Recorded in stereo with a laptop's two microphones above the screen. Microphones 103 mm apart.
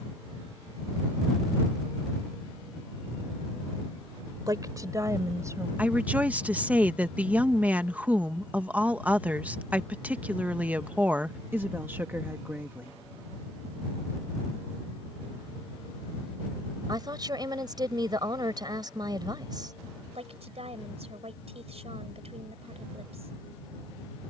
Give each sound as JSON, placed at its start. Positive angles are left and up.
{"t": 4.5, "sound": "a woman speaking", "side_deg": -35}
{"t": 5.8, "sound": "a woman speaking", "side_deg": -15}
{"t": 11.5, "sound": "a woman speaking", "side_deg": -20}
{"t": 16.9, "sound": "a woman speaking", "side_deg": -40}
{"t": 20.1, "sound": "a woman speaking", "side_deg": -70}